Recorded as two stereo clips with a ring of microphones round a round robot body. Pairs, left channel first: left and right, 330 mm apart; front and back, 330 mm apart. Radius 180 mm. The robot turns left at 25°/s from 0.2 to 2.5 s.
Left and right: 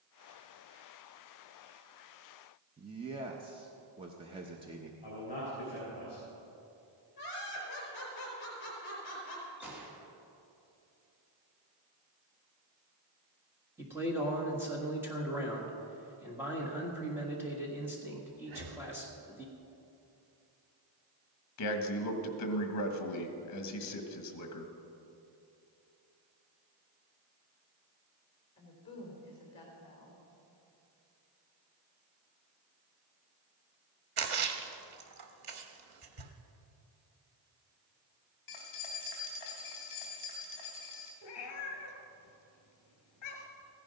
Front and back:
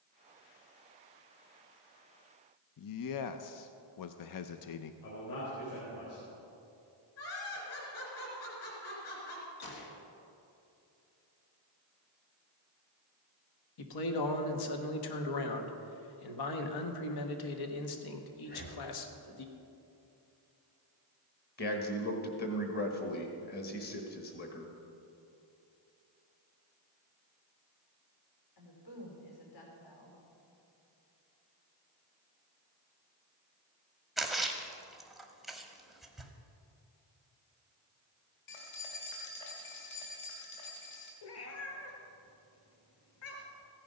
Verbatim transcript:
Yes, was the hesitating. I will not do that unless He played on and suddenly turned around, and by an unpremeditated instinct, each clasped the Gagsby looked at them regretfully as he sipped his liquor. and the boom is a death knell.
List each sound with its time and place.
2.8 s a man speaking: 15° right, 0.6 m
5.0 s a man speaking: 40° left, 4.5 m
7.2 s laughter: 50° left, 4.5 m
9.6 s a gunshot: 5° right, 1.6 m
13.8 s a man speaking: 5° right, 1.4 m
18.4 s breathing: 60° right, 2.0 m
21.6 s a man speaking: 60° left, 1.3 m
28.6 s a woman speaking: 15° left, 4 m
34.2 s a splash: 90° right, 1.4 m
38.5 s keys jangling: 50° left, 2 m
41.2 s a cat meowing: 50° left, 1.8 m